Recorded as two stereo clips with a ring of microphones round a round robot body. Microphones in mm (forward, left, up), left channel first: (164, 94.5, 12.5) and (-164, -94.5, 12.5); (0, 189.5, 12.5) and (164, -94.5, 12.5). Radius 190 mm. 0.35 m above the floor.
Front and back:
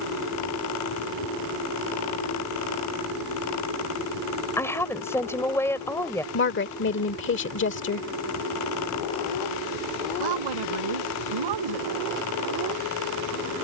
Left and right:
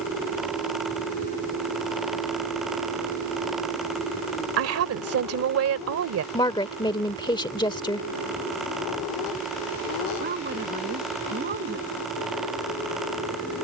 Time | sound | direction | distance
4.6 | a woman speaking | 50° right | ?
6.3 | a woman speaking | 55° left | ?
10.2 | a woman speaking | 125° right | ?